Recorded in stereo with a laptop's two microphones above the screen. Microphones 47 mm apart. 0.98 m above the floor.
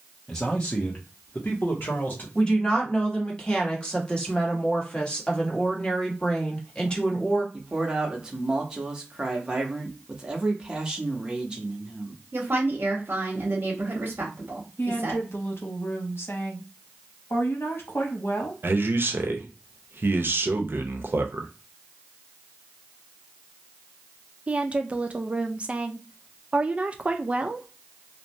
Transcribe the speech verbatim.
As I see it, the people of Charleston... We do not know the mechanics of this metamorphosis of an ordinary brain into an org... He poured out a tumultuous cry, vibrant with every passion raging in him. You'll find the air fine and the neighborhood respectable, he, he entered said. the little room, saying, Are you not quite well? As you say, he is so good and clever. He entered the little room, saying, Are you not quite well?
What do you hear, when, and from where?
0.3 s a man speaking: 15° left (ahead or behind), 0.9 m; by 2.2 s 35° left (ahead or behind), 1.0 m
2.4 s a woman speaking: 20° left (ahead or behind), 1.4 m
7.5 s a man speaking: 15° right (ahead or behind), 0.8 m
12.3 s a woman speaking: 50° right (ahead or behind), 0.9 m
14.8 s a woman speaking: 60° left (ahead or behind), 1.2 m
18.6 s a man speaking: 50° right (ahead or behind), 0.6 m
24.5 s a woman speaking: 25° right (ahead or behind), 0.5 m